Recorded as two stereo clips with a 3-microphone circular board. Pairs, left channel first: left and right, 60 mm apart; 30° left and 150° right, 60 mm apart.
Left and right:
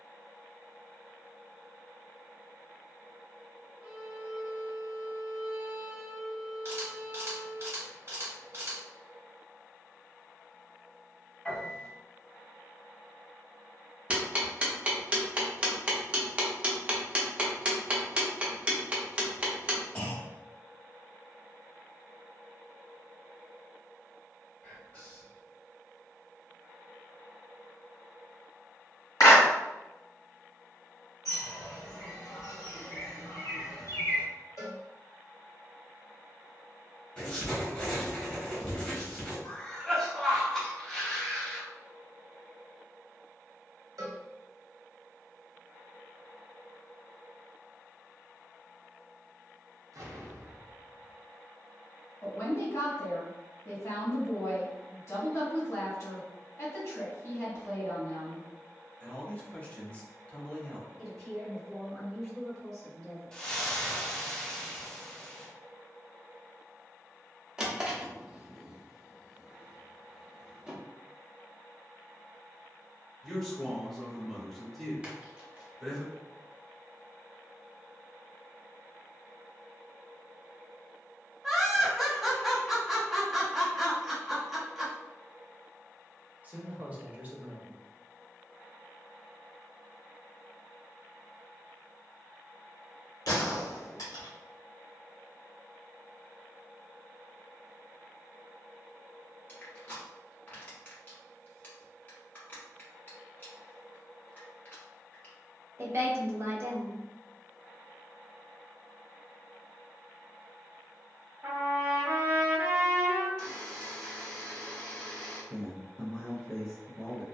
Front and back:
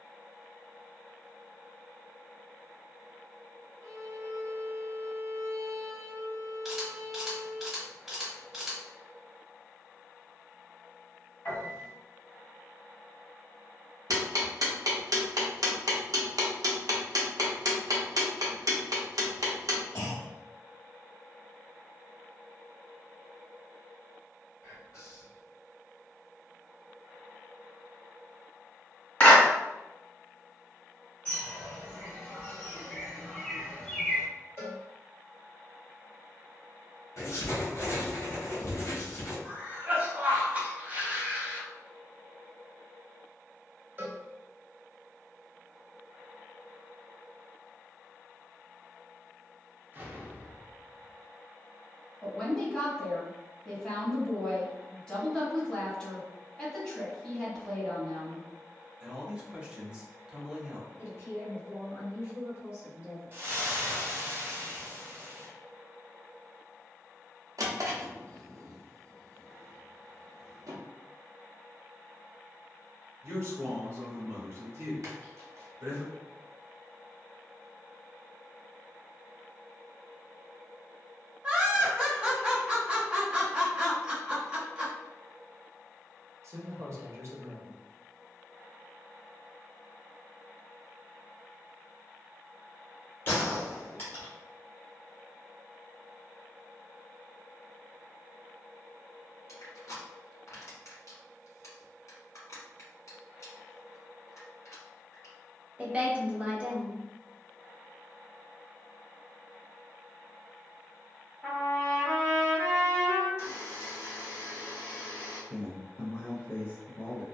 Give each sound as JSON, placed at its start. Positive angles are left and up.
{"t": 3.8, "sound": "a violin", "azimuth_deg": -160, "distance_m": 1.0}
{"t": 6.7, "sound": "a camera shutter", "azimuth_deg": -65, "distance_m": 1.5}
{"t": 11.4, "sound": "a piano", "azimuth_deg": 15, "distance_m": 1.7}
{"t": 14.1, "sound": "ticking", "azimuth_deg": -160, "distance_m": 0.6}
{"t": 19.9, "sound": "a clunk", "azimuth_deg": 30, "distance_m": 1.6}
{"t": 24.6, "sound": "whispering", "azimuth_deg": 30, "distance_m": 1.7}
{"t": 29.2, "sound": "a clap", "azimuth_deg": 90, "distance_m": 1.6}
{"t": 31.2, "sound": "a bird", "azimuth_deg": 90, "distance_m": 1.4}
{"t": 34.6, "sound": "a cowbell", "azimuth_deg": 70, "distance_m": 1.3}
{"t": 37.2, "sound": "writing", "azimuth_deg": 15, "distance_m": 1.0}
{"t": 39.5, "sound": "a cough", "azimuth_deg": 165, "distance_m": 1.0}
{"t": 44.0, "sound": "a cowbell", "azimuth_deg": -95, "distance_m": 0.8}
{"t": 49.9, "sound": "an explosion", "azimuth_deg": -95, "distance_m": 0.5}
{"t": 52.2, "sound": "a woman speaking", "azimuth_deg": 100, "distance_m": 1.4}
{"t": 59.0, "sound": "a man speaking", "azimuth_deg": 145, "distance_m": 0.7}
{"t": 61.0, "sound": "a woman speaking", "azimuth_deg": 10, "distance_m": 1.2}
{"t": 63.3, "sound": "a splash", "azimuth_deg": 170, "distance_m": 0.7}
{"t": 67.6, "sound": "a drawer", "azimuth_deg": -165, "distance_m": 0.6}
{"t": 73.2, "sound": "a man speaking", "azimuth_deg": 180, "distance_m": 1.1}
{"t": 75.0, "sound": "a splash", "azimuth_deg": -160, "distance_m": 0.9}
{"t": 81.4, "sound": "laughter", "azimuth_deg": -165, "distance_m": 0.9}
{"t": 86.4, "sound": "a man speaking", "azimuth_deg": -150, "distance_m": 0.7}
{"t": 93.3, "sound": "a gunshot", "azimuth_deg": 80, "distance_m": 1.2}
{"t": 99.5, "sound": "crushing", "azimuth_deg": 35, "distance_m": 1.3}
{"t": 105.8, "sound": "a woman speaking", "azimuth_deg": -90, "distance_m": 0.6}
{"t": 111.4, "sound": "a trumpet", "azimuth_deg": -35, "distance_m": 0.9}
{"t": 113.4, "sound": "a buzzer", "azimuth_deg": 15, "distance_m": 1.4}
{"t": 115.5, "sound": "a man speaking", "azimuth_deg": 15, "distance_m": 0.7}